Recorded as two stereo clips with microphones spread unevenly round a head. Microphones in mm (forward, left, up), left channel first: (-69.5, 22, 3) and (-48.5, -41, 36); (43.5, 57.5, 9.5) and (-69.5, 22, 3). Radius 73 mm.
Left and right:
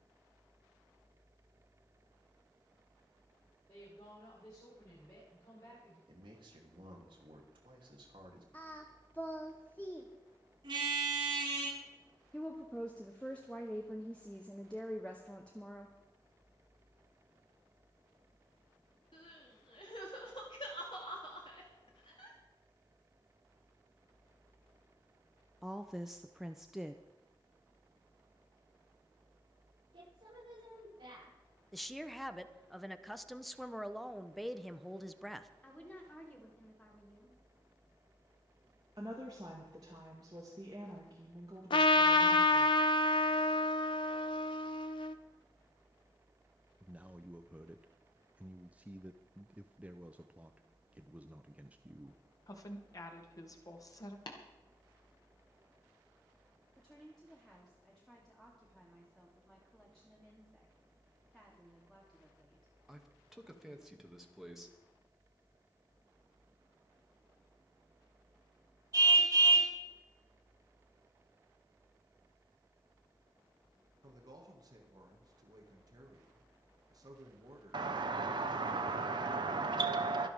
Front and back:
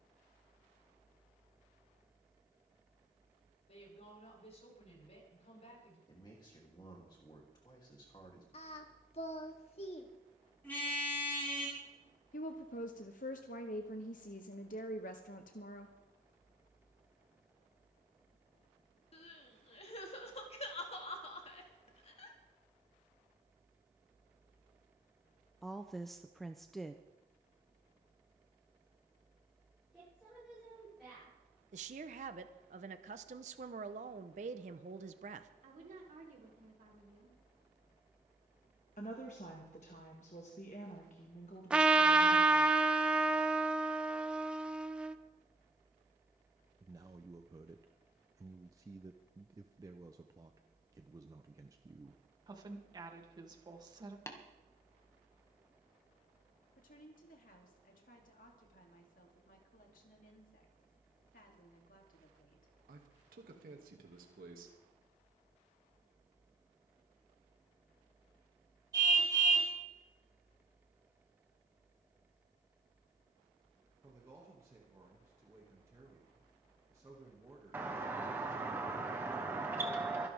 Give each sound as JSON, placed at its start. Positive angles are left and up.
{"t": 3.7, "sound": "a woman speaking", "azimuth_deg": 50, "distance_m": 9.5}
{"t": 6.1, "sound": "a man speaking", "azimuth_deg": -45, "distance_m": 3.0}
{"t": 8.5, "sound": "singing", "azimuth_deg": 10, "distance_m": 1.5}
{"t": 10.6, "sound": "a car horn", "azimuth_deg": -60, "distance_m": 6.0}
{"t": 12.3, "sound": "a woman speaking", "azimuth_deg": 20, "distance_m": 0.9}
{"t": 19.1, "sound": "crying", "azimuth_deg": 50, "distance_m": 2.0}
{"t": 25.6, "sound": "a woman speaking", "azimuth_deg": -65, "distance_m": 0.5}
{"t": 29.9, "sound": "a woman speaking", "azimuth_deg": -75, "distance_m": 7.5}
{"t": 31.7, "sound": "a woman speaking", "azimuth_deg": -145, "distance_m": 0.8}
{"t": 35.6, "sound": "a woman speaking", "azimuth_deg": 175, "distance_m": 2.5}
{"t": 39.0, "sound": "a woman speaking", "azimuth_deg": -25, "distance_m": 1.7}
{"t": 41.7, "sound": "a trumpet", "azimuth_deg": 115, "distance_m": 0.8}
{"t": 46.8, "sound": "a man speaking", "azimuth_deg": -100, "distance_m": 0.6}
{"t": 52.5, "sound": "a woman speaking", "azimuth_deg": 140, "distance_m": 2.5}
{"t": 54.3, "sound": "tapping", "azimuth_deg": 85, "distance_m": 2.0}
{"t": 56.8, "sound": "a woman speaking", "azimuth_deg": 15, "distance_m": 2.5}
{"t": 62.9, "sound": "a man speaking", "azimuth_deg": -155, "distance_m": 2.5}
{"t": 68.9, "sound": "a car horn", "azimuth_deg": -95, "distance_m": 4.0}
{"t": 74.0, "sound": "a man speaking", "azimuth_deg": -90, "distance_m": 2.0}
{"t": 77.7, "sound": "a doorbell", "azimuth_deg": -85, "distance_m": 1.1}